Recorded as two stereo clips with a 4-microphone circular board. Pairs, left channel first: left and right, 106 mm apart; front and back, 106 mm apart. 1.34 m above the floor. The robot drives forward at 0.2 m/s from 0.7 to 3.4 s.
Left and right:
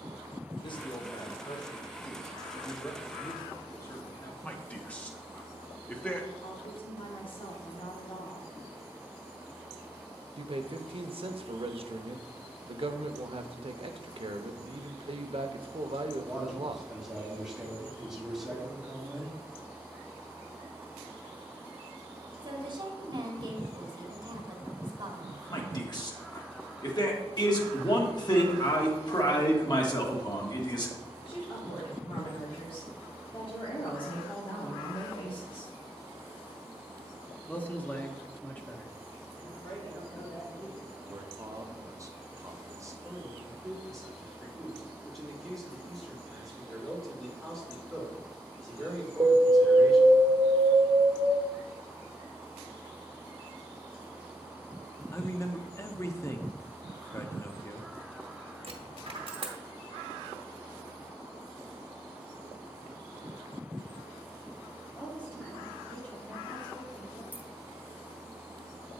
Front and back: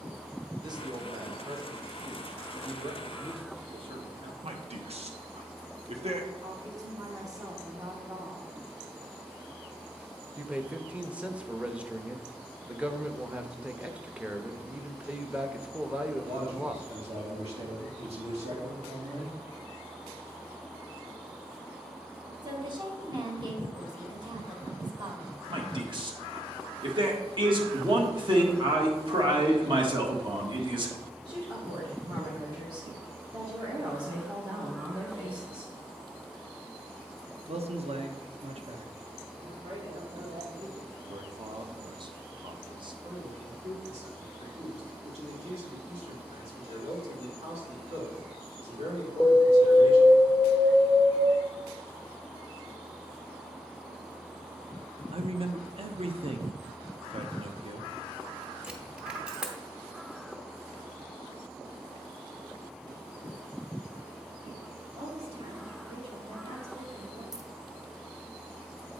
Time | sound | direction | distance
0.6 | a man speaking | 130° left | 1.1 m
4.4 | a man speaking | 165° left | 1.1 m
6.4 | a woman speaking | 125° left | 1.2 m
10.4 | a man speaking | 105° right | 0.8 m
16.2 | a man speaking | 175° right | 2.5 m
22.4 | a woman speaking | 135° right | 1.5 m
25.5 | a man speaking | 140° left | 1.5 m
31.2 | a woman speaking | 135° left | 1.7 m
37.5 | a man speaking | 165° left | 0.9 m
39.4 | a man speaking | 155° left | 3 m
41.0 | a man speaking | 145° right | 0.9 m
43.0 | a man speaking | 175° left | 4 m
49.2 | an alarm | 105° right | 0.7 m
55.1 | a man speaking | 155° left | 0.7 m
58.6 | a dropped coin | 105° right | 1.2 m
65.0 | a woman speaking | 165° left | 3.5 m
67.3 | keys jangling | 155° right | 0.5 m